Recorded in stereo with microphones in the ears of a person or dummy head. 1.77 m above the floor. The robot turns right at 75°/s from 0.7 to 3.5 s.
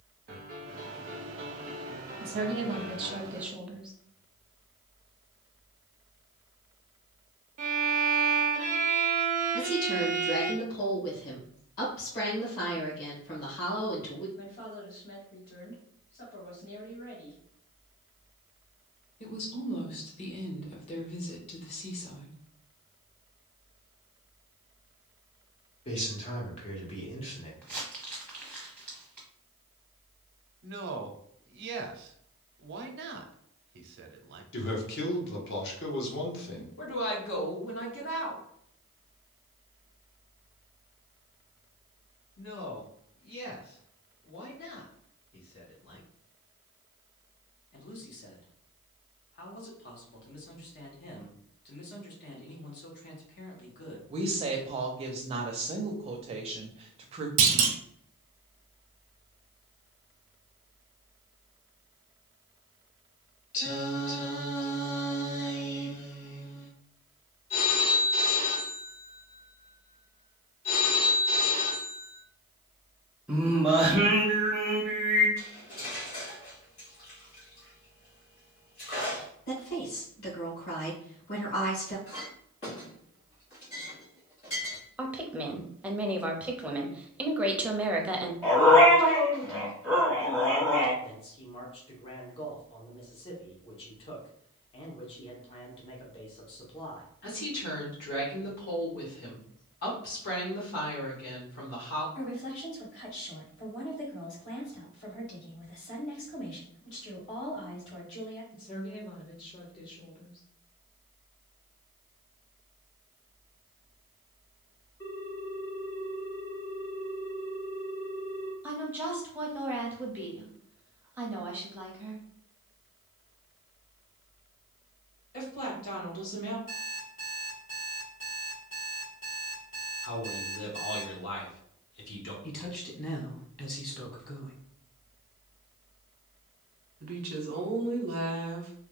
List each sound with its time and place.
0.3 s a piano: 120° right, 1.1 m; by 3.2 s 65° left, 1.1 m
2.2 s a woman speaking: 105° right, 0.8 m; by 3.9 s 5° right, 0.8 m
7.6 s a violin: 40° right (ahead or behind), 0.5 m
9.5 s a woman speaking: 50° left (ahead or behind), 1.7 m
14.4 s a woman speaking: 65° left (ahead or behind), 1.6 m
19.2 s a woman speaking: 40° left (ahead or behind), 1.2 m
25.9 s a man speaking: 35° left (ahead or behind), 1.2 m
27.6 s crumpling: 10° left (ahead or behind), 1.4 m
30.6 s a man speaking: 65° right (ahead or behind), 0.7 m
34.5 s a man speaking: 60° left (ahead or behind), 1.1 m
36.8 s a woman speaking: 70° left (ahead or behind), 1.2 m
42.4 s a man speaking: 75° left (ahead or behind), 1.9 m
47.7 s a man speaking: 50° left (ahead or behind), 1.1 m
54.1 s a woman speaking: 30° right (ahead or behind), 0.7 m
57.4 s a clunk: 45° right (ahead or behind), 0.6 m
63.5 s singing: 45° left (ahead or behind), 1.6 m
67.5 s a phone ringing: 45° left (ahead or behind), 1.9 m
73.3 s singing: 10° right (ahead or behind), 0.6 m
75.4 s cutlery clinking: 50° left (ahead or behind), 1.4 m
79.5 s a woman speaking: 55° left (ahead or behind), 1.7 m
82.1 s a clink: 30° left (ahead or behind), 1.2 m
85.0 s a woman speaking: 10° right (ahead or behind), 0.6 m
88.4 s a dog barking: 5° left (ahead or behind), 1.6 m
91.0 s a man speaking: 30° left (ahead or behind), 0.9 m
97.2 s a woman speaking: 60° left (ahead or behind), 1.4 m
102.2 s a woman speaking: 70° left (ahead or behind), 1.9 m
108.5 s a woman speaking: 30° left (ahead or behind), 0.9 m
115.0 s a ringtone: 10° left (ahead or behind), 0.6 m
118.6 s a woman speaking: 10° right (ahead or behind), 0.7 m
125.3 s a woman speaking: 50° left (ahead or behind), 2.0 m
126.7 s an alarm clock: 30° left (ahead or behind), 1.6 m
130.0 s a man speaking: 70° left (ahead or behind), 1.5 m
132.4 s a man speaking: 20° left (ahead or behind), 1.0 m
137.0 s a woman speaking: 50° right (ahead or behind), 0.9 m